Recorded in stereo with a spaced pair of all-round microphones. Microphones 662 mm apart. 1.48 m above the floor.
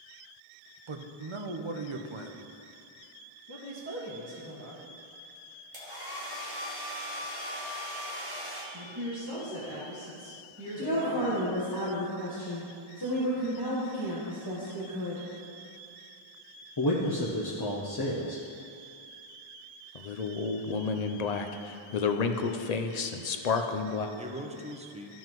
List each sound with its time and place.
0.9 s a man speaking: 45° right (ahead or behind), 0.7 m
3.5 s a man speaking: 30° left (ahead or behind), 1.2 m
5.7 s a hair dryer: 50° right (ahead or behind), 1.7 m
8.7 s a woman speaking: 30° right (ahead or behind), 2 m
10.8 s a woman speaking: 35° left (ahead or behind), 1.3 m
16.8 s a man speaking: 35° left (ahead or behind), 0.7 m
19.9 s a man speaking: 75° left (ahead or behind), 0.7 m
24.2 s a man speaking: 10° right (ahead or behind), 0.7 m